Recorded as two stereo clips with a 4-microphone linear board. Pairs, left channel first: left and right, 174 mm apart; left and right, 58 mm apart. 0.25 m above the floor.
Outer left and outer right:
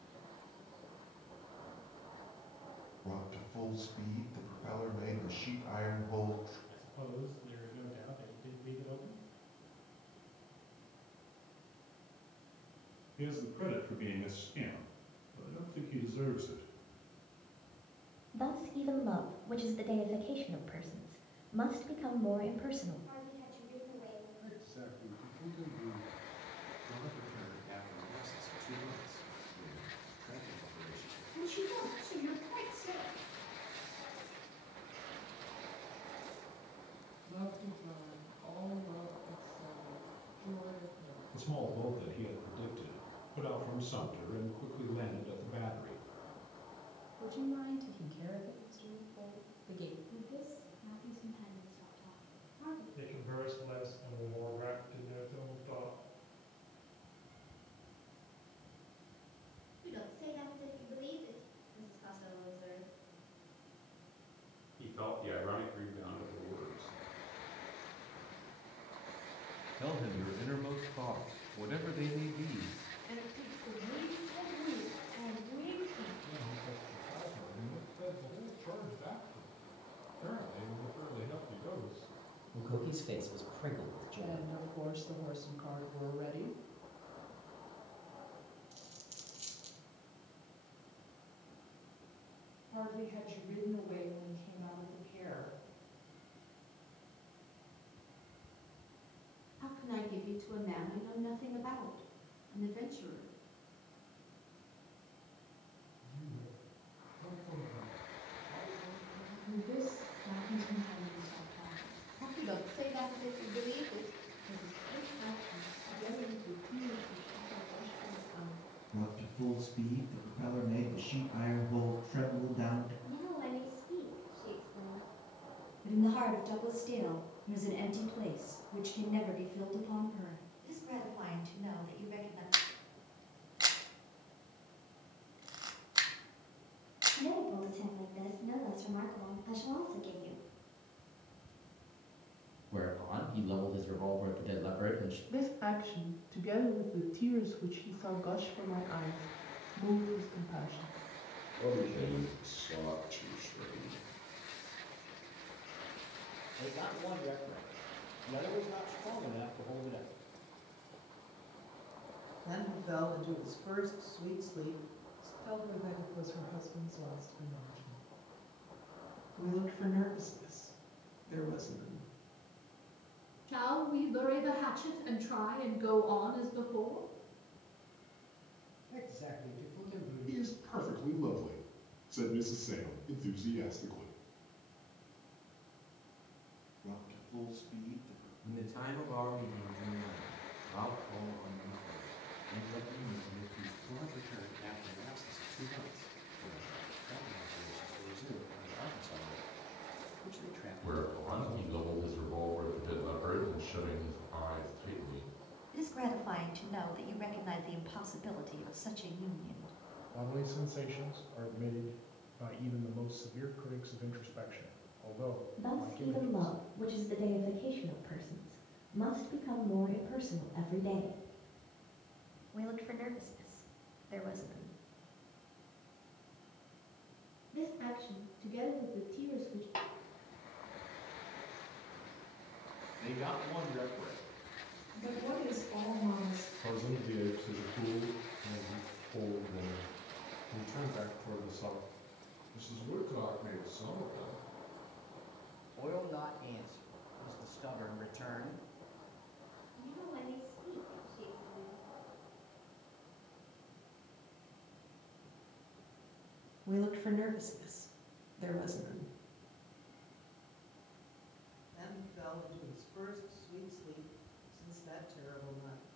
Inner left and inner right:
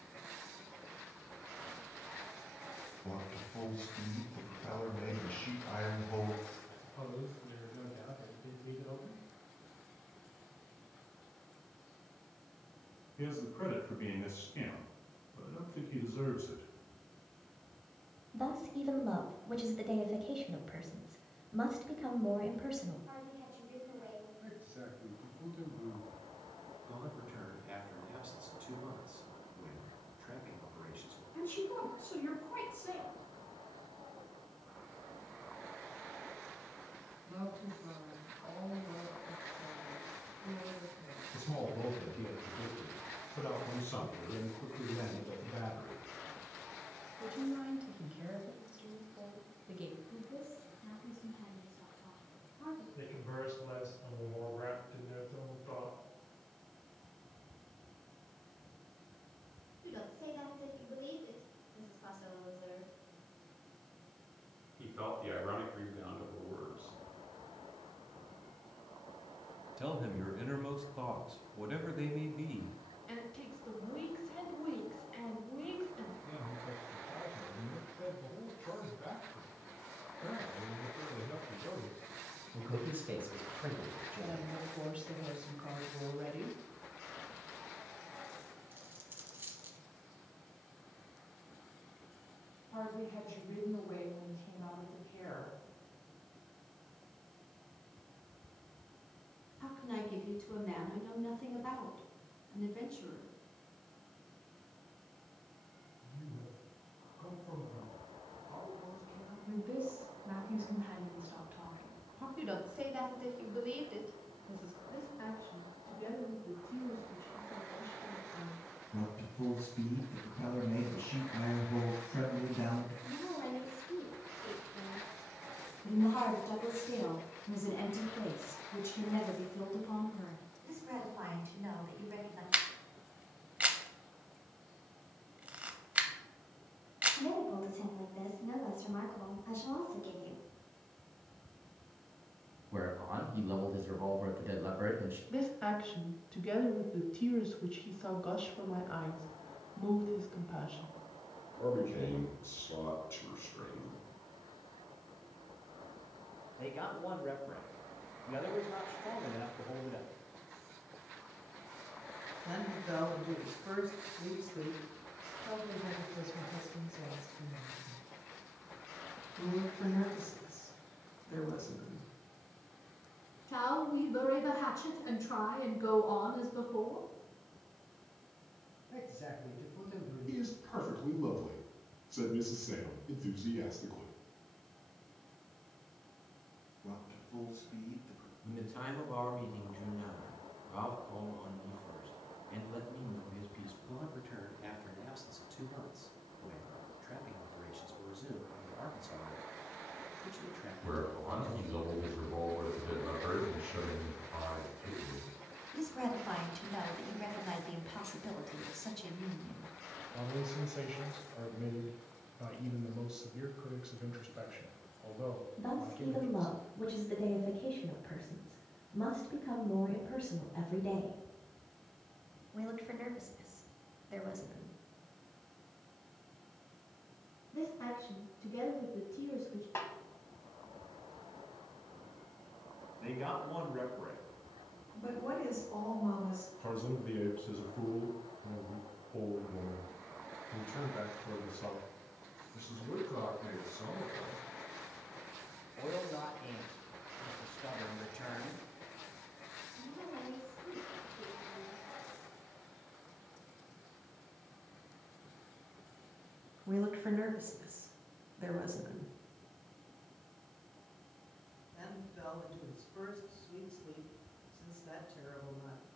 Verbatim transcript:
Brought to full speed, the propeller made the sheet iron hole. Suppose there is no doubt that he did leave it open? He has the credit for being a scamp, but I don't think he deserves it. Thus, even love, which is the deification of persons, must become more impersonal. Exactly. Dawn returned after an absence of two months, with tracking operations. And she won't, so you're quite safe. Love to Dawn, all love extended, the small boat that he had predicted put out from Sumter and quickly landed at the Battery. Would you mind taking care of it, Mister Leopold? The gate this? Not be some time to stop talking. Harvey. They converse less and were more wrapped in their own thought. You don't say that as if you believed it, Missus Costello observed. He felt the ironic rebound of her words. Tell him your innermost thoughts, whatever they may be. And it takes the wigs and wigs and wigs and... Yeah, but the plasma unit fed the whole charge back to him. Apparently, with a fairly hefty dose. Mukoki's faces crinkled with joy. And of course the horse and cart were ready. Hardly had you ridden away when we came out of the pair. How can I give you to a man I know nothing about? An adventurer. You have come from a this, not be some time to stop talking. Oh, you don't say that as if you believed it. Missus Fitzpatrick, together with the tears which she felt rush to his eyes. Brought to full speed, the propeller made the sheet iron hull treadway bound. Now I may speak, she exclaimed. But in the heart of Douglas Dale was an empty place which can never be filled upon her. It is gratifying to know that you recognize it. Another bold attempt like this, no less remarkable, I shall also give you. Whereupon he leveled his revolver at the dead leopard and sh- This action, together with the tears which he saw gush from my eyes, moved his compassion. Or became soft tear-stream. They got one rep ready. The other was not strong enough to hold it up. Then he fell into his first sweet sleep, to tell her that it was her husband's last arrangement. He looked for nervousness. There was none. Shall we bury the hatchet and try and go on as before? Exactly. He is perfectly lovely, said Missus Sam enthusiastically. Brought to full speed. When the time of our meeting drew nigh, Bob called on me first, and let me know his peace. Claude returned after an absence of two months, when tracking operations were resumed on the Arkansas River, which they tracked. Whereupon he leveled his revolver at the dead leopard and shut in his eyes tightly. It is gratifying to know that you recognize the impossibility of such a union. Bodily sensations are admitted by even the most severe critics of introspection, although, thus like even images, love, which is the deification of persons, must become more impersonal every day. We looked for nervousness. There was none. This action, together with the tears which... They got one rep ready. But what is all Mama's... Tarzan of the Apes is a fool and old woman. He turned back toward the south. Missus Woodcock made some attempt. Oil not answer, was the stubborn return. Now I may speak, she exclaimed. We looked for nervousness. There was none. Then he fell into his first sweet sleep since that terrible night.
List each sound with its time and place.
3.0 s a man speaking: 20° left (ahead or behind), 1.7 m
6.7 s a man speaking: 55° left (ahead or behind), 1.8 m
13.2 s a man speaking: 50° left (ahead or behind), 1.9 m
18.3 s a woman speaking: 5° right (ahead or behind), 1.1 m
23.1 s a woman speaking: 40° right (ahead or behind), 1.9 m
24.4 s a man speaking: 30° right (ahead or behind), 1.3 m
26.9 s a man speaking: 20° right (ahead or behind), 2 m
31.3 s a woman speaking: 35° left (ahead or behind), 3 m
37.3 s a woman speaking: 35° right (ahead or behind), 2.5 m
41.3 s a man speaking: 40° left (ahead or behind), 2 m
47.2 s a woman speaking: 20° right (ahead or behind), 1.0 m
50.1 s a woman speaking: 35° left (ahead or behind), 3 m
53.0 s a man speaking: 55° left (ahead or behind), 3 m
59.8 s a woman speaking: 60° left (ahead or behind), 3 m
64.8 s a man speaking: 25° right (ahead or behind), 3 m
69.8 s a man speaking: 10° right (ahead or behind), 1.0 m
73.1 s a woman speaking: 15° left (ahead or behind), 1.1 m
76.2 s a man speaking: 25° left (ahead or behind), 2 m
82.5 s a man speaking: 30° right (ahead or behind), 1.0 m
84.2 s a woman speaking: 20° right (ahead or behind), 0.9 m
88.7 s a dropped coin: 35° right (ahead or behind), 0.8 m
92.7 s a woman speaking: 55° left (ahead or behind), 2.5 m
99.6 s a woman speaking: 15° left (ahead or behind), 2.5 m
106.0 s a man speaking: 60° left (ahead or behind), 3 m
109.5 s a woman speaking: 25° right (ahead or behind), 1.8 m
112.4 s a woman speaking: 20° right (ahead or behind), 1.1 m
114.9 s a woman speaking: 45° left (ahead or behind), 1.6 m
118.9 s a man speaking: 45° left (ahead or behind), 1.9 m
123.0 s a woman speaking: 50° left (ahead or behind), 3 m
125.8 s a woman speaking: 45° left (ahead or behind), 2.5 m
130.6 s a woman speaking: 40° right (ahead or behind), 1.9 m
132.5 s a camera shutter: 25° right (ahead or behind), 0.5 m
137.2 s a woman speaking: 45° left (ahead or behind), 3 m
142.7 s a man speaking: 40° right (ahead or behind), 1.5 m
145.3 s a woman speaking: 15° left (ahead or behind), 1.0 m
151.6 s a man speaking: 45° left (ahead or behind), 2.5 m
156.6 s a man speaking: 35° left (ahead or behind), 1.1 m
162.4 s a man speaking: 20° right (ahead or behind), 1.4 m
165.4 s a woman speaking: 15° right (ahead or behind), 1.0 m
169.4 s a woman speaking: 45° left (ahead or behind), 2.5 m
173.5 s a woman speaking: 65° left (ahead or behind), 2.5 m
178.9 s a man speaking: 40° left (ahead or behind), 1.2 m
180.3 s a man speaking: centre (ahead or behind), 2.5 m
186.8 s a man speaking: 50° left (ahead or behind), 2.5 m
188.4 s a man speaking: 20° left (ahead or behind), 1.6 m
193.9 s a man speaking: 5° right (ahead or behind), 1.4 m
200.8 s a man speaking: 25° right (ahead or behind), 2 m
205.7 s a woman speaking: 5° left (ahead or behind), 1.2 m
210.1 s a man speaking: 10° right (ahead or behind), 1.0 m
215.6 s a woman speaking: 25° left (ahead or behind), 1.3 m
222.5 s a woman speaking: 5° right (ahead or behind), 0.9 m
227.5 s a woman speaking: 60° left (ahead or behind), 2.5 m
229.8 s a snare drum: 45° left (ahead or behind), 0.8 m
233.0 s a man speaking: centre (ahead or behind), 1.6 m
234.9 s a woman speaking: 45° left (ahead or behind), 3.5 m
236.6 s a man speaking: 25° left (ahead or behind), 1.5 m
242.5 s a man speaking: 60° left (ahead or behind), 3 m
245.8 s a man speaking: 15° left (ahead or behind), 1.1 m
249.8 s a woman speaking: 30° left (ahead or behind), 3 m
256.7 s a woman speaking: 35° right (ahead or behind), 1.1 m
261.7 s a man speaking: 20° left (ahead or behind), 1.6 m